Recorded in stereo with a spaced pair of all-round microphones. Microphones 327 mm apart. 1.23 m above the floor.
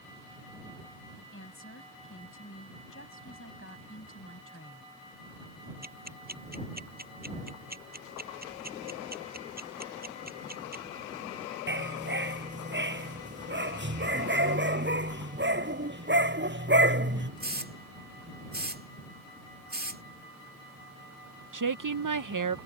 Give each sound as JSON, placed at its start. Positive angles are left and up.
{"t": 1.2, "sound": "a woman speaking", "side_deg": 40}
{"t": 5.8, "sound": "ticking", "side_deg": -30}
{"t": 11.7, "sound": "a dog barking", "side_deg": -35}
{"t": 17.4, "sound": "a hiss", "side_deg": -30}
{"t": 21.5, "sound": "a woman speaking", "side_deg": -70}